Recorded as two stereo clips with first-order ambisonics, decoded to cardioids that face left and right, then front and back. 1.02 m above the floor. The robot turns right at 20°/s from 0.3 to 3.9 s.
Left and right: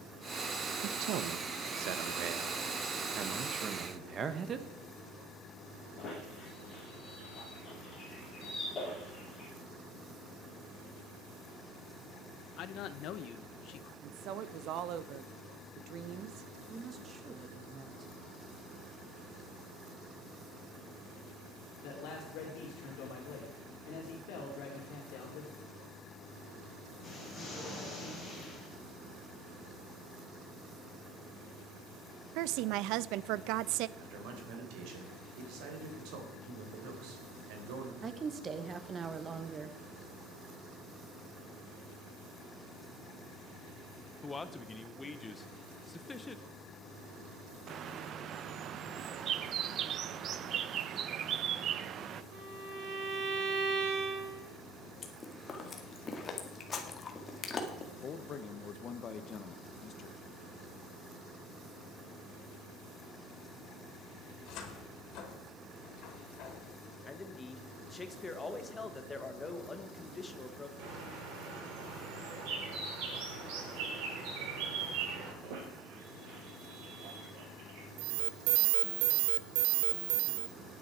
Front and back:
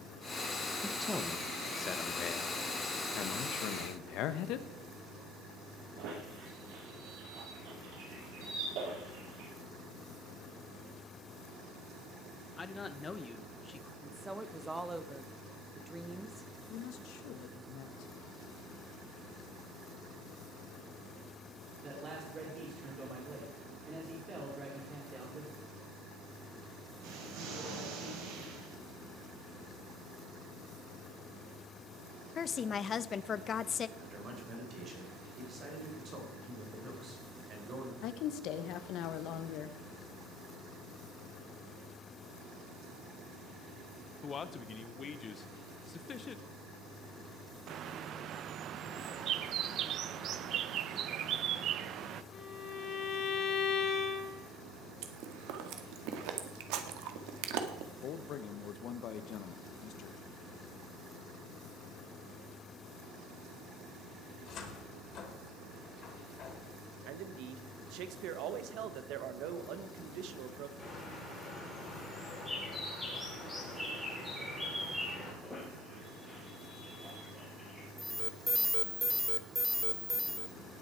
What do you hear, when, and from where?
0.8 s a man speaking: 90° right, 1.1 m; by 4.7 s 25° right, 1.1 m
6.0 s a squeak: 160° left, 7.5 m
12.6 s a man speaking: 70° left, 0.8 m
14.0 s a woman speaking: 100° right, 0.9 m
16.7 s a woman speaking: 20° right, 1.3 m
21.8 s a man speaking: 115° left, 3 m
27.0 s an explosion: 170° left, 4.5 m
32.4 s a woman speaking: 65° right, 0.5 m
34.0 s a man speaking: 115° right, 4.5 m
38.0 s a woman speaking: 25° right, 1.1 m
44.2 s a man speaking: 30° left, 0.7 m
47.7 s a bird: 140° right, 0.5 m
52.3 s a violin: 60° right, 4.5 m
55.0 s chewing: 160° left, 1.7 m
58.0 s a man speaking: 35° left, 0.9 m
64.5 s a cupboard door: 55° left, 2.5 m
67.0 s a man speaking: 165° left, 1.3 m
70.8 s a bird: 90° right, 7 m
75.4 s a squeak: 90° right, 5 m
78.0 s an alarm: 90° right, 0.9 m